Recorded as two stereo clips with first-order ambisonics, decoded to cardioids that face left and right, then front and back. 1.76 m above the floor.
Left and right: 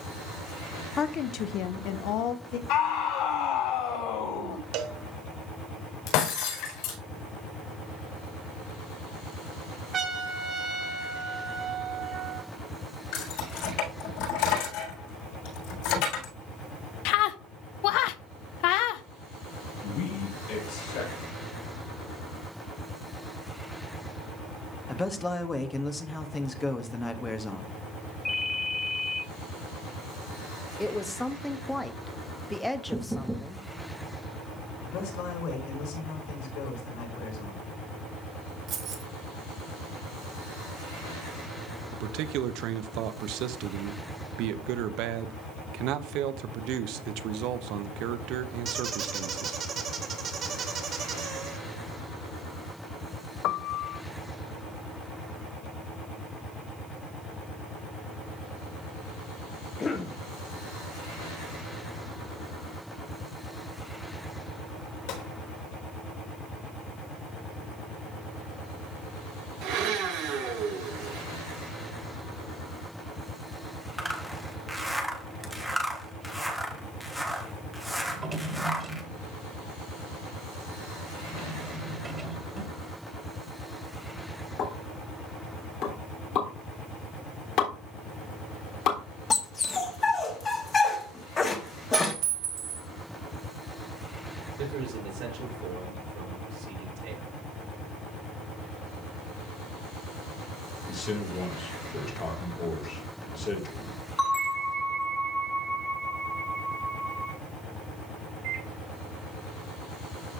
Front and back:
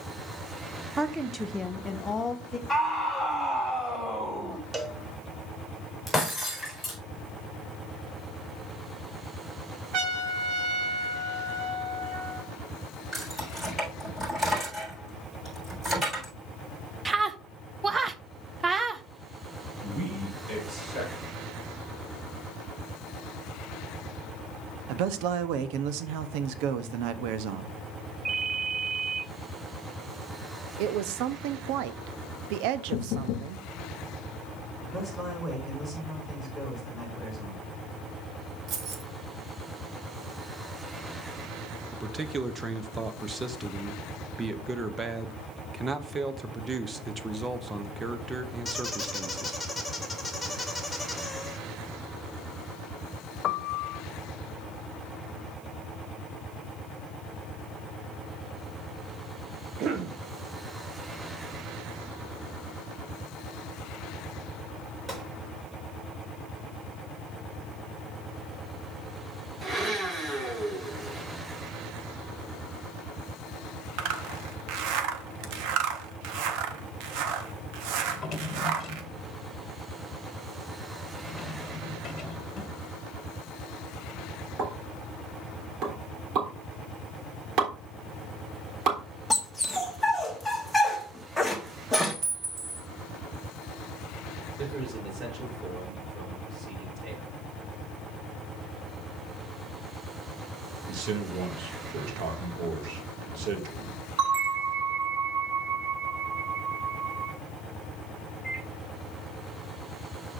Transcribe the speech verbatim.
Hearken to him in all things. Oh! Ah! Wah! Ah! We expect. I best lie awake and listen how things go as the night wears on. It was something white, the edge of something. Best lie awake and listen how things go as the night wears on. A particular train of thought persisted in me, be it good or bad, cannot fail to produce its results on the character and circumstances. Differs in essential form from the preceding tale. He sinned once, there was talking horse, and said to him,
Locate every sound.
1.0 s a woman speaking: 115° left, 0.6 m; by 2.6 s 75° left, 1.5 m
2.7 s a scream: 85° left, 6 m
4.7 s a cowbell: 100° right, 1.2 m
6.1 s breaking glass: 85° left, 4.5 m
9.9 s a trumpet: 150° right, 3 m
13.1 s keys jangling: 100° left, 6.5 m
17.1 s a scream: 105° left, 0.6 m
19.8 s a man speaking: 120° left, 5 m
24.9 s a man speaking: 170° left, 0.9 m
28.2 s a ringtone: 145° left, 0.6 m
30.8 s a woman speaking: 175° left, 0.7 m
32.9 s knocking: 5° right, 0.7 m
34.8 s a man speaking: 95° left, 6 m
38.7 s keys jangling: 140° right, 1.6 m
41.9 s a man speaking: 105° right, 0.8 m
48.6 s a squeak: 75° right, 1.4 m
53.4 s a piano: 55° left, 0.6 m
59.8 s a cough: 155° left, 0.9 m
65.1 s a gunshot: 100° left, 3.5 m
69.6 s a blender: 110° right, 5 m
74.0 s a zipper: straight behind, 1.3 m
78.1 s a drawer: 30° right, 1.7 m
84.6 s a pop: 130° left, 3.5 m
89.3 s a dog barking: 80° left, 1.2 m
91.9 s a clink: 125° right, 6 m
94.6 s a man speaking: 120° right, 4 m
100.9 s a man speaking: 160° left, 2.5 m
104.2 s a bell: 175° left, 3 m
108.4 s a microwave: 90° right, 3.5 m